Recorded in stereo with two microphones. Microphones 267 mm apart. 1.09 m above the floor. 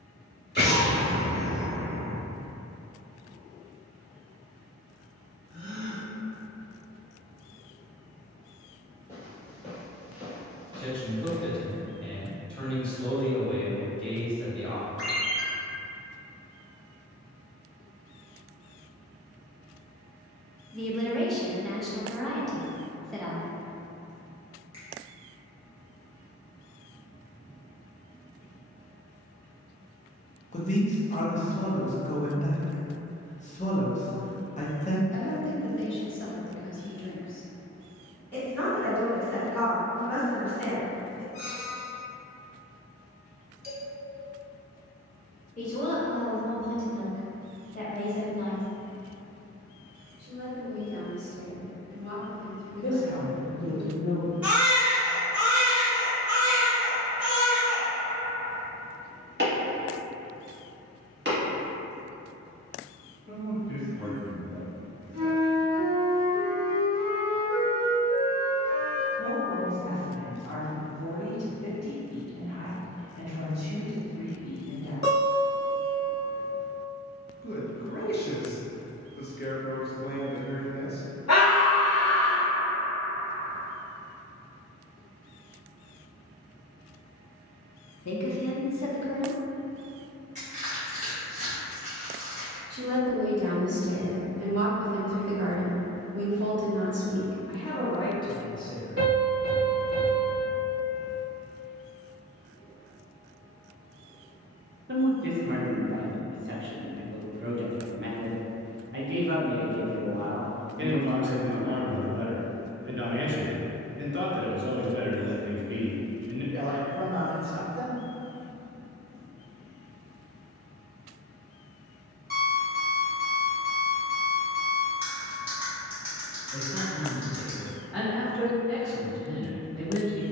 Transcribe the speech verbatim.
Jackson looked at him and, turning slowly away, gazed at the ox. The obliteration of national variety, said I. These are the swallows going back. Swallows, I think. I don't think that they should suffer because he drinks. It's not that I don't accept God. You must understand. Beat all up well with one pint of milk. Get raised overnight. She led the way down the stair and walked with him through this the This time he yielded nobly. Someone is writing that. Local specimens are from forty to fifty feet in height and from two to three feet in depth. Good gracious! The Scarecrow exclaimed at hearing this. Think of him, said the Colonel. She led the way down the stair and walked with him through the garden. Wingfold did not speak. I have a right to consider. Somewhat disheartened by the reception my little project recommended, I gave up the idea for a while. Getting Fox had no harm by the letter, had not answered it, and thought that it was always better to let things be. And shall I run out and stop them? They sat down to table, and after an excellent dinner, they went in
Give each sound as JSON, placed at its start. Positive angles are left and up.
{"t": 0.6, "sound": "an explosion", "side_deg": 40, "distance_m": 1.0}
{"t": 5.5, "sound": "a gasp", "side_deg": -15, "distance_m": 1.3}
{"t": 9.1, "sound": "footsteps", "side_deg": 10, "distance_m": 1.3}
{"t": 10.8, "sound": "a man speaking", "side_deg": 5, "distance_m": 0.7}
{"t": 15.0, "sound": "a ringtone", "side_deg": 0, "distance_m": 0.8}
{"t": 20.7, "sound": "a woman speaking", "side_deg": 0, "distance_m": 0.6}
{"t": 24.7, "sound": "a finger snap", "side_deg": -20, "distance_m": 0.8}
{"t": 30.5, "sound": "a man speaking", "side_deg": 25, "distance_m": 0.5}
{"t": 35.1, "sound": "a woman speaking", "side_deg": 45, "distance_m": 0.5}
{"t": 38.3, "sound": "a woman speaking", "side_deg": 5, "distance_m": 1.6}
{"t": 41.3, "sound": "a squeak", "side_deg": 10, "distance_m": 1.4}
{"t": 43.6, "sound": "a man speaking", "side_deg": -35, "distance_m": 0.8}
{"t": 45.6, "sound": "a woman speaking", "side_deg": 25, "distance_m": 0.7}
{"t": 50.2, "sound": "a woman speaking", "side_deg": -55, "distance_m": 1.2}
{"t": 52.8, "sound": "a woman speaking", "side_deg": 40, "distance_m": 0.7}
{"t": 54.4, "sound": "a baby crying", "side_deg": -5, "distance_m": 1.5}
{"t": 59.4, "sound": "chopping", "side_deg": -40, "distance_m": 0.9}
{"t": 63.3, "sound": "a man speaking", "side_deg": 45, "distance_m": 1.2}
{"t": 65.1, "sound": "a flute", "side_deg": -30, "distance_m": 1.3}
{"t": 69.2, "sound": "a woman speaking", "side_deg": 75, "distance_m": 0.7}
{"t": 75.0, "sound": "a guitar", "side_deg": -35, "distance_m": 0.7}
{"t": 77.4, "sound": "a man speaking", "side_deg": 35, "distance_m": 0.5}
{"t": 81.3, "sound": "a scream", "side_deg": 65, "distance_m": 1.1}
{"t": 88.0, "sound": "a woman speaking", "side_deg": 70, "distance_m": 0.5}
{"t": 90.3, "sound": "crushing", "side_deg": -25, "distance_m": 1.2}
{"t": 92.7, "sound": "a woman speaking", "side_deg": -60, "distance_m": 0.7}
{"t": 97.5, "sound": "a man speaking", "side_deg": 15, "distance_m": 0.5}
{"t": 99.0, "sound": "a piano", "side_deg": -40, "distance_m": 1.3}
{"t": 104.9, "sound": "a man speaking", "side_deg": -45, "distance_m": 0.6}
{"t": 110.8, "sound": "a man speaking", "side_deg": -45, "distance_m": 0.5}
{"t": 116.5, "sound": "a man speaking", "side_deg": -35, "distance_m": 0.9}
{"t": 122.3, "sound": "an alarm clock", "side_deg": -35, "distance_m": 0.8}
{"t": 125.0, "sound": "cutlery clinking", "side_deg": -5, "distance_m": 1.4}
{"t": 126.5, "sound": "a man speaking", "side_deg": 0, "distance_m": 1.7}